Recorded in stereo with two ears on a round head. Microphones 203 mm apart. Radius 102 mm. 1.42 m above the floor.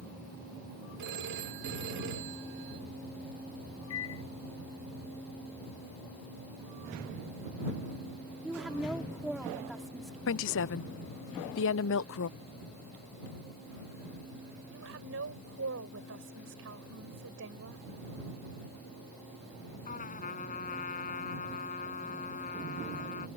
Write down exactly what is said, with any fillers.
You have no quarrel with us, Miss twenty-seven. Vienna Milk Roll. You have no quarrel with us, Miss Calhoun, said Dangler.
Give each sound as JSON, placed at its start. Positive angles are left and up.
{"t": 1.0, "sound": "a phone ringing", "side_deg": -55}
{"t": 3.9, "sound": "a microwave", "side_deg": 65}
{"t": 8.4, "sound": "a woman speaking", "side_deg": 0}
{"t": 10.3, "sound": "a woman speaking", "side_deg": 60}
{"t": 14.7, "sound": "a woman speaking", "side_deg": -60}
{"t": 19.9, "sound": "a trumpet", "side_deg": 35}